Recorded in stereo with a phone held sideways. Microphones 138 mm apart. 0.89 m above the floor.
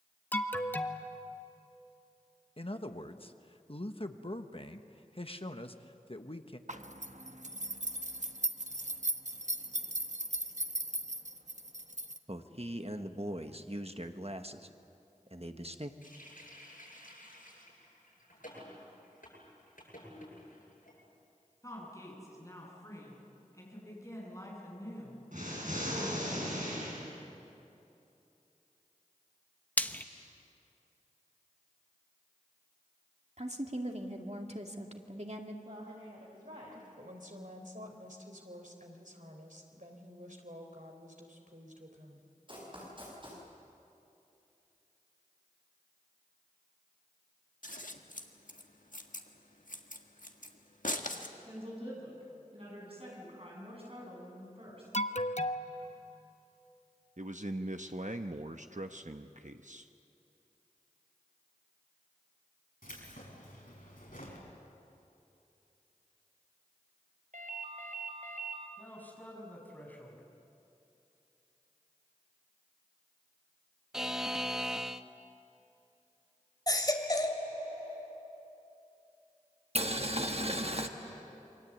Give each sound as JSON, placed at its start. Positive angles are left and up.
{"t": 0.3, "sound": "an alarm", "side_deg": 15, "distance_m": 1.1}
{"t": 2.6, "sound": "a man speaking", "side_deg": 40, "distance_m": 1.2}
{"t": 6.7, "sound": "a zipper", "side_deg": -60, "distance_m": 1.0}
{"t": 12.3, "sound": "a man speaking", "side_deg": -50, "distance_m": 1.2}
{"t": 16.0, "sound": "a running tap", "side_deg": 90, "distance_m": 10.0}
{"t": 21.6, "sound": "a woman speaking", "side_deg": 25, "distance_m": 7.5}
{"t": 25.3, "sound": "an explosion", "side_deg": -70, "distance_m": 7.0}
{"t": 29.8, "sound": "frying", "side_deg": 10, "distance_m": 0.8}
{"t": 33.4, "sound": "a woman speaking", "side_deg": -55, "distance_m": 2.0}
{"t": 35.6, "sound": "a woman speaking", "side_deg": -80, "distance_m": 4.5}
{"t": 37.0, "sound": "a woman speaking", "side_deg": -70, "distance_m": 3.5}
{"t": 42.5, "sound": "running footsteps", "side_deg": -35, "distance_m": 8.0}
{"t": 47.6, "sound": "scissors", "side_deg": 70, "distance_m": 1.7}
{"t": 51.5, "sound": "a woman speaking", "side_deg": -45, "distance_m": 9.0}
{"t": 54.9, "sound": "an alarm", "side_deg": 55, "distance_m": 0.9}
{"t": 57.2, "sound": "a man speaking", "side_deg": -65, "distance_m": 0.8}
{"t": 62.8, "sound": "keys jangling", "side_deg": 85, "distance_m": 6.0}
{"t": 67.3, "sound": "a ringtone", "side_deg": -80, "distance_m": 3.0}
{"t": 68.8, "sound": "a man speaking", "side_deg": 10, "distance_m": 6.0}
{"t": 73.9, "sound": "a buzzer", "side_deg": -5, "distance_m": 0.9}
{"t": 76.7, "sound": "a baby crying", "side_deg": 30, "distance_m": 2.5}
{"t": 79.8, "sound": "boiling", "side_deg": -50, "distance_m": 1.2}